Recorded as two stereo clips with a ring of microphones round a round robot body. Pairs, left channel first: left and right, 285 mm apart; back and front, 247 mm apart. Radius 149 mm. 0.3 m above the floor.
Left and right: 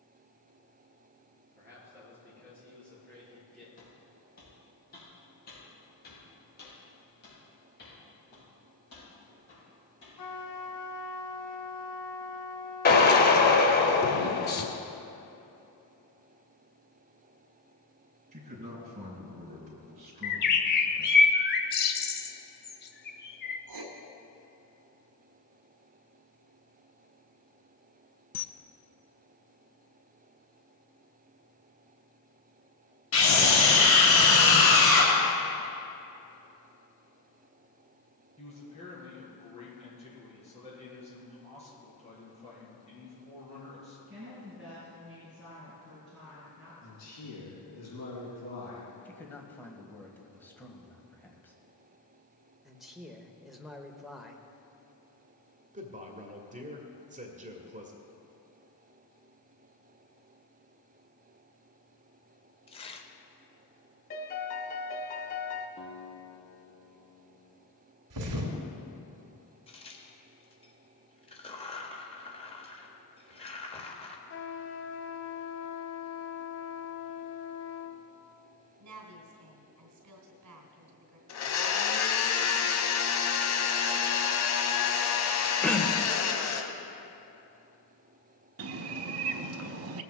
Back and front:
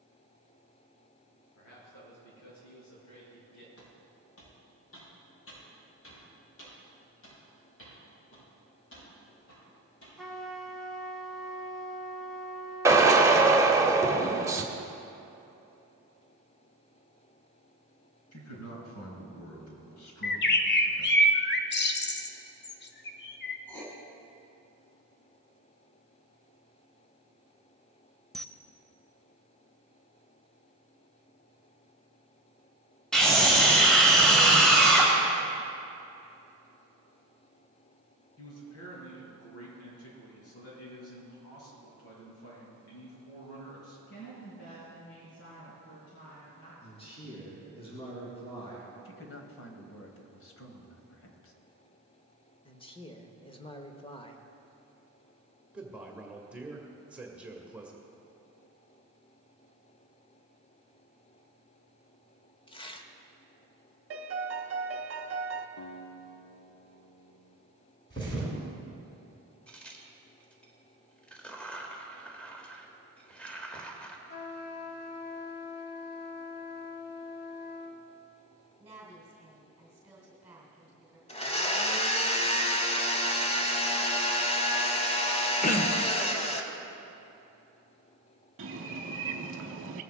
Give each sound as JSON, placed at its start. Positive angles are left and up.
{"t": 1.6, "sound": "a man speaking", "azimuth_deg": 170, "distance_m": 5.0}
{"t": 3.8, "sound": "footsteps", "azimuth_deg": 155, "distance_m": 3.5}
{"t": 10.2, "sound": "a trumpet", "azimuth_deg": 90, "distance_m": 1.7}
{"t": 12.8, "sound": "a drill", "azimuth_deg": 70, "distance_m": 1.4}
{"t": 18.3, "sound": "a man speaking", "azimuth_deg": -155, "distance_m": 4.0}
{"t": 20.2, "sound": "a bird", "azimuth_deg": 140, "distance_m": 0.9}
{"t": 23.7, "sound": "writing", "azimuth_deg": -100, "distance_m": 1.9}
{"t": 28.4, "sound": "a camera shutter", "azimuth_deg": 90, "distance_m": 0.6}
{"t": 33.1, "sound": "a scream", "azimuth_deg": 95, "distance_m": 2.0}
{"t": 38.4, "sound": "a man speaking", "azimuth_deg": 160, "distance_m": 5.0}
{"t": 44.1, "sound": "a woman speaking", "azimuth_deg": 180, "distance_m": 4.0}
{"t": 46.8, "sound": "a man speaking", "azimuth_deg": 115, "distance_m": 4.5}
{"t": 49.0, "sound": "a man speaking", "azimuth_deg": 170, "distance_m": 1.6}
{"t": 52.6, "sound": "a man speaking", "azimuth_deg": 180, "distance_m": 0.9}
{"t": 55.7, "sound": "a man speaking", "azimuth_deg": -80, "distance_m": 1.4}
{"t": 62.7, "sound": "tearing paper", "azimuth_deg": 135, "distance_m": 0.9}
{"t": 64.1, "sound": "a piano", "azimuth_deg": 30, "distance_m": 0.9}
{"t": 65.8, "sound": "a guitar", "azimuth_deg": 160, "distance_m": 1.9}
{"t": 68.1, "sound": "a thud", "azimuth_deg": -105, "distance_m": 2.0}
{"t": 69.7, "sound": "a crack", "azimuth_deg": 100, "distance_m": 1.5}
{"t": 74.3, "sound": "a trumpet", "azimuth_deg": 130, "distance_m": 1.1}
{"t": 78.8, "sound": "a woman speaking", "azimuth_deg": -80, "distance_m": 2.5}
{"t": 81.3, "sound": "a blender", "azimuth_deg": 115, "distance_m": 1.2}
{"t": 85.6, "sound": "throat clearing", "azimuth_deg": 170, "distance_m": 0.6}
{"t": 88.6, "sound": "a bird", "azimuth_deg": -50, "distance_m": 0.5}